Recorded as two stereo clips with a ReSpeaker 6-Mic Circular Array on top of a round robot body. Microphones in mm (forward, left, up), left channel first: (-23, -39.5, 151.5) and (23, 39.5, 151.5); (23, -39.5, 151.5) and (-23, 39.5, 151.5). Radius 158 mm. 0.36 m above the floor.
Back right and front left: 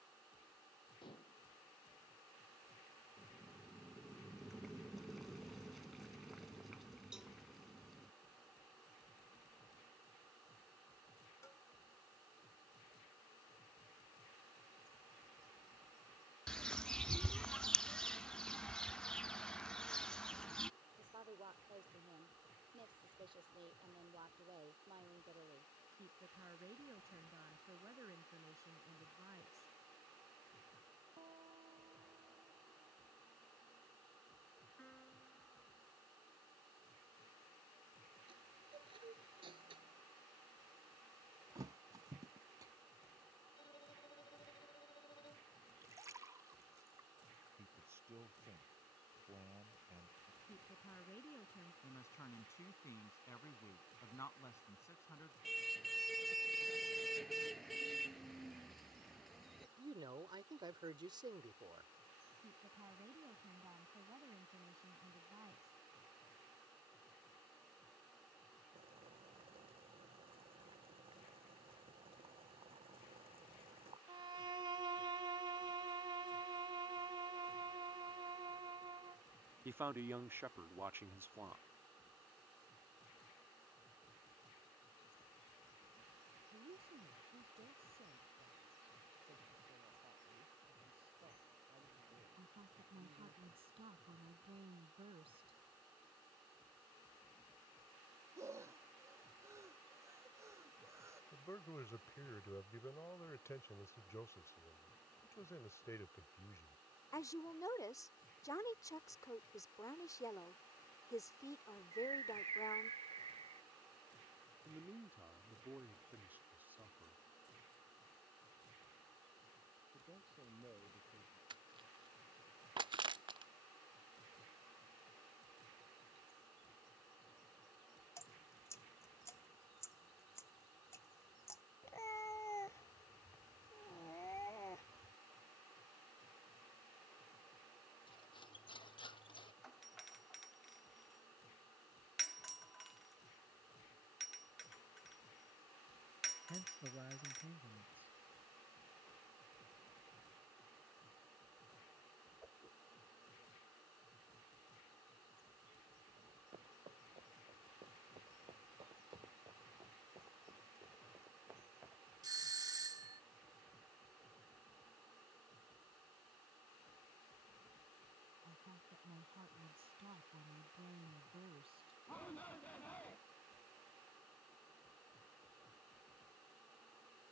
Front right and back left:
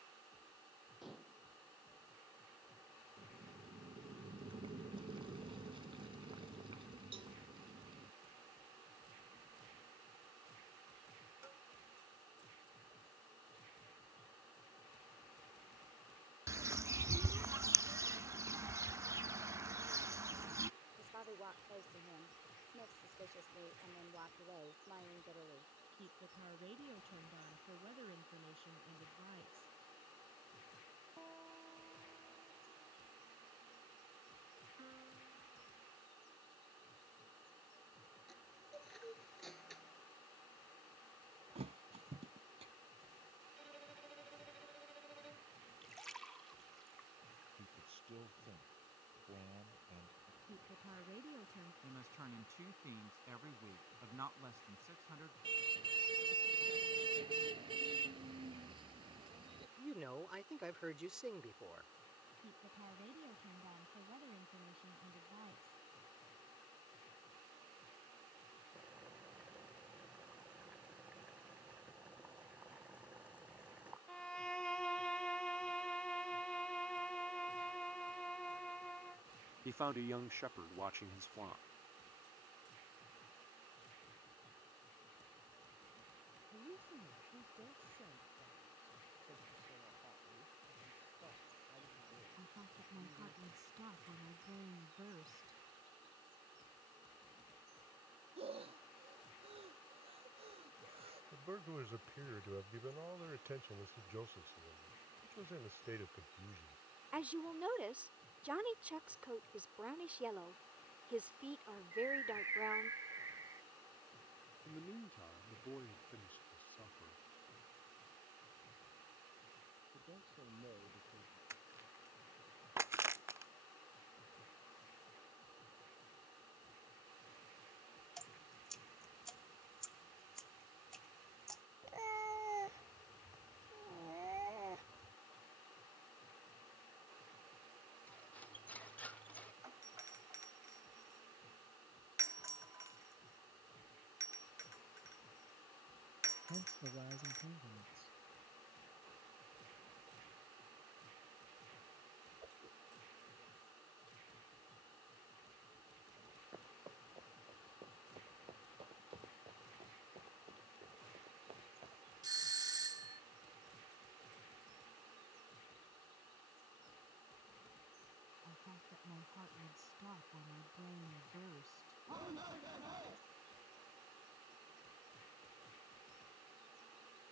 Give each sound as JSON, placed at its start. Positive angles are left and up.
{"t": 1.0, "sound": "dishes clattering", "azimuth_deg": -150}
{"t": 3.2, "sound": "boiling", "azimuth_deg": 150}
{"t": 7.1, "sound": "a cowbell", "azimuth_deg": 145}
{"t": 11.4, "sound": "a cowbell", "azimuth_deg": -175}
{"t": 16.5, "sound": "a bird", "azimuth_deg": 165}
{"t": 21.0, "sound": "a woman speaking", "azimuth_deg": 70}
{"t": 25.9, "sound": "a woman speaking", "azimuth_deg": 115}
{"t": 31.2, "sound": "a piano", "azimuth_deg": 35}
{"t": 34.8, "sound": "a piano", "azimuth_deg": 165}
{"t": 38.3, "sound": "a chime", "azimuth_deg": 30}
{"t": 41.5, "sound": "a thud", "azimuth_deg": 115}
{"t": 43.5, "sound": "a violin", "azimuth_deg": -150}
{"t": 45.8, "sound": "a splash", "azimuth_deg": 25}
{"t": 47.6, "sound": "a man speaking", "azimuth_deg": 125}
{"t": 50.4, "sound": "a woman speaking", "azimuth_deg": 175}
{"t": 51.8, "sound": "a woman speaking", "azimuth_deg": 180}
{"t": 55.4, "sound": "a car horn", "azimuth_deg": 150}
{"t": 59.8, "sound": "a man speaking", "azimuth_deg": 40}
{"t": 62.4, "sound": "a woman speaking", "azimuth_deg": 110}
{"t": 68.8, "sound": "boiling", "azimuth_deg": 45}
{"t": 74.1, "sound": "a violin", "azimuth_deg": 20}
{"t": 79.7, "sound": "a man speaking", "azimuth_deg": 100}
{"t": 86.5, "sound": "a woman speaking", "azimuth_deg": 50}
{"t": 92.4, "sound": "a woman speaking", "azimuth_deg": 70}
{"t": 98.4, "sound": "breathing", "azimuth_deg": 120}
{"t": 101.3, "sound": "a man speaking", "azimuth_deg": -175}
{"t": 107.1, "sound": "a woman speaking", "azimuth_deg": -165}
{"t": 111.9, "sound": "a bird", "azimuth_deg": 65}
{"t": 114.7, "sound": "a man speaking", "azimuth_deg": 5}
{"t": 119.9, "sound": "a man speaking", "azimuth_deg": 140}
{"t": 121.5, "sound": "crushing", "azimuth_deg": 65}
{"t": 128.2, "sound": "dripping", "azimuth_deg": -140}
{"t": 131.8, "sound": "a cat meowing", "azimuth_deg": 180}
{"t": 138.1, "sound": "cutlery clinking", "azimuth_deg": -130}
{"t": 139.6, "sound": "a doorbell", "azimuth_deg": 150}
{"t": 146.5, "sound": "a man speaking", "azimuth_deg": 130}
{"t": 152.4, "sound": "a whoosh", "azimuth_deg": 150}
{"t": 156.2, "sound": "running footsteps", "azimuth_deg": 60}
{"t": 162.2, "sound": "a doorbell", "azimuth_deg": 90}
{"t": 168.4, "sound": "a woman speaking", "azimuth_deg": 70}
{"t": 172.1, "sound": "a shout", "azimuth_deg": 165}